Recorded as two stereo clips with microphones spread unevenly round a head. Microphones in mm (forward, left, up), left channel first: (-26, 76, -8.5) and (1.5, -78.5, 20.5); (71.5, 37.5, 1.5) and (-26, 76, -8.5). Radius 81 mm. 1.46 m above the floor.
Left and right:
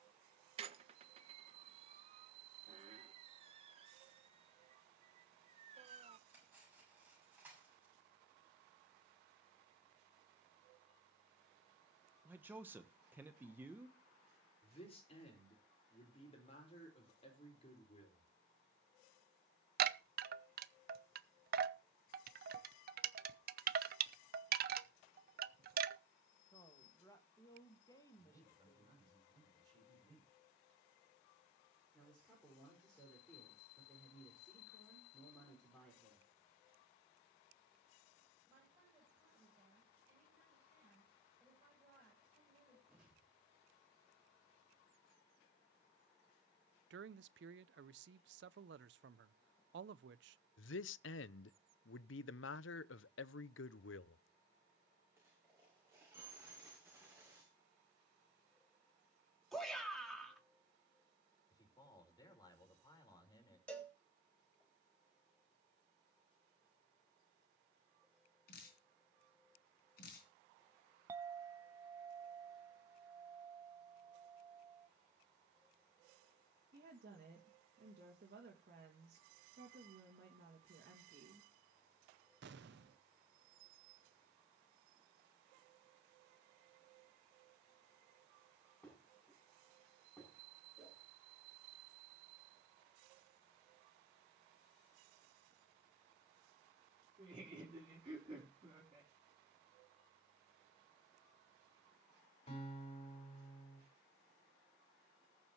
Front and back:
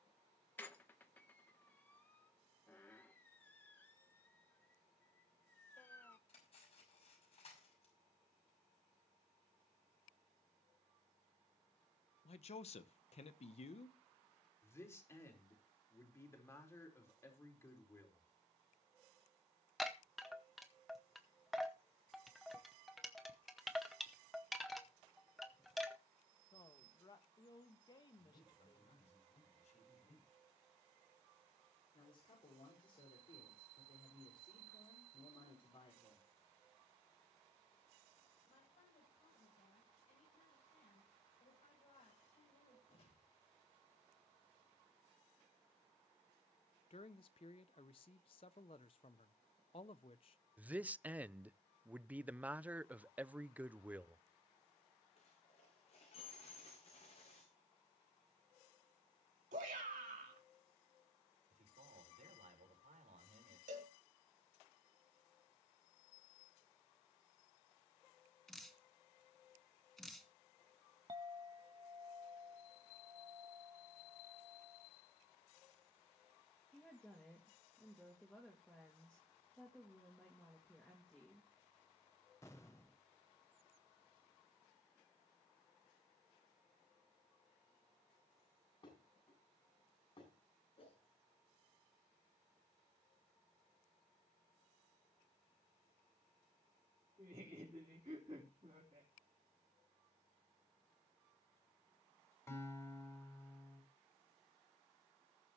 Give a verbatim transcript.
Why, Joseph, can it be you? This end would be the matter of every good will. So, that's the old game that it's Now this couple wanted to sow their fields, but they had neither seed corn nor money to buy it with. My son has cotton again, anytime he can, but if I go out, he will eat. During this period, I received several letters from her, all of which... This end would be the matter of every good will. If he falls, they're liable to pile on him if... He had done it, in dearth of other friends, that the room might not appear empty. Okay.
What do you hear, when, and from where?
0.6 s a squeak: 85° right, 0.6 m
6.3 s cutlery clinking: straight ahead, 6.5 m
12.2 s a man speaking: 5° right, 1.0 m
14.6 s a man speaking: 40° left, 4.5 m
19.8 s a chime: 110° right, 0.7 m
26.5 s a woman speaking: 30° left, 2.0 m
28.2 s a man speaking: 15° right, 9 m
31.9 s a man speaking: 15° left, 5.5 m
38.5 s a woman speaking: 5° right, 8.5 m
42.9 s a whoosh: 5° left, 8 m
46.9 s a man speaking: 75° right, 0.5 m
50.6 s a man speaking: 80° left, 0.5 m
55.2 s a dropped coin: 5° right, 6 m
59.5 s a shout: 170° right, 3.5 m
61.5 s a man speaking: 170° left, 5 m
63.7 s a cowbell: 175° right, 2 m
68.5 s dripping: 60° left, 3.5 m
71.1 s a clink: 140° right, 0.8 m
76.7 s a woman speaking: 110° right, 2.5 m
82.4 s an explosion: 95° right, 0.7 m
88.8 s dishes clattering: 15° left, 8 m
90.8 s a whoosh: 5° left, 6.5 m
97.2 s laughter: 140° right, 4 m
102.5 s a guitar: 40° left, 5.5 m